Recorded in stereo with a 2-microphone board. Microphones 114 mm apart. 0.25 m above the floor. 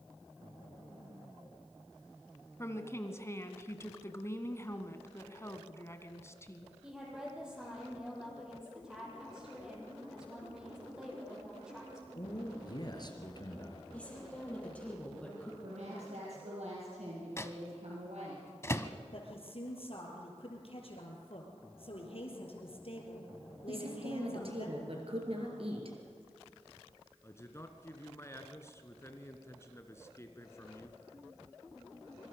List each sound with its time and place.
2.6 s a woman speaking: 25° left (ahead or behind), 2 m
6.8 s a woman speaking: 5° right (ahead or behind), 8 m
12.2 s a man speaking: 35° left (ahead or behind), 3.5 m
13.9 s a woman speaking: 10° left (ahead or behind), 8 m
15.6 s a woman speaking: 70° right (ahead or behind), 6.5 m
17.4 s a microwave: 20° left (ahead or behind), 1.1 m
19.1 s a woman speaking: 55° left (ahead or behind), 5 m
23.7 s a woman speaking: 55° right (ahead or behind), 5 m
27.2 s a man speaking: 25° left (ahead or behind), 2.5 m